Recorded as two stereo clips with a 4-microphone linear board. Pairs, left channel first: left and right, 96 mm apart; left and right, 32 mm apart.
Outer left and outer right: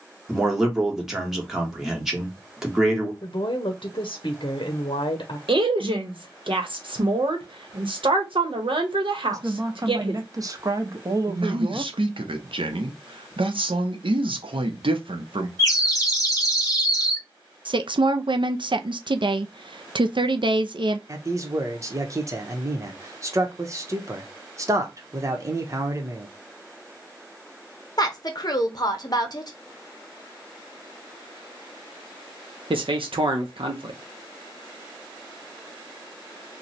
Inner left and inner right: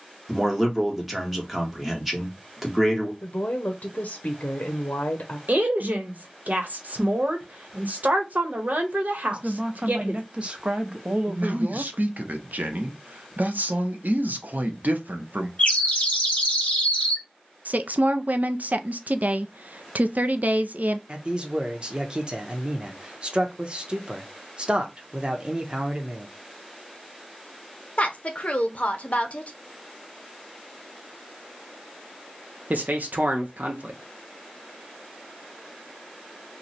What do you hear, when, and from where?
0.3 s a man speaking: 5° right (ahead or behind), 1.4 m
3.2 s a woman speaking: 65° left (ahead or behind), 0.7 m
5.5 s a woman speaking: 75° right (ahead or behind), 1.0 m
9.3 s a woman speaking: 40° right (ahead or behind), 0.7 m
11.3 s a man speaking: 75° right (ahead or behind), 0.8 m
15.6 s a bird: 40° left (ahead or behind), 1.3 m
17.6 s a woman speaking: 65° right (ahead or behind), 0.5 m
21.1 s a man speaking: 35° right (ahead or behind), 1.0 m
28.0 s a woman speaking: 45° left (ahead or behind), 0.9 m
32.7 s a man speaking: 75° right (ahead or behind), 0.7 m